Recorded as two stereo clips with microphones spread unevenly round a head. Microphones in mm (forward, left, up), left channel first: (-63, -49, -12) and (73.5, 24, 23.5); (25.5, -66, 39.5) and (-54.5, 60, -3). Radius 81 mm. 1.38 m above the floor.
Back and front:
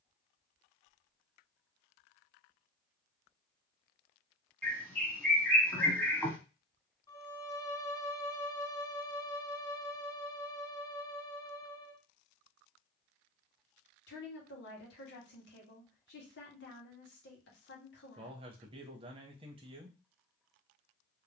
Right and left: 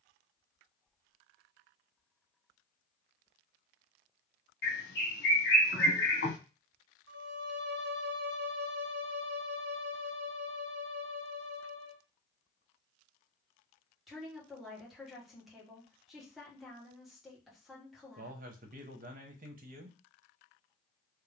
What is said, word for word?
Turning up the light at her dressing table, she sat down in a state of sudden calamity. Well, has the beetle done anything to you?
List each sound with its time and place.
4.6 s a bird: 65° right, 1.6 m
7.1 s a violin: 135° left, 0.8 m
14.1 s a woman speaking: 150° right, 1.8 m
18.2 s a man speaking: 90° left, 1.0 m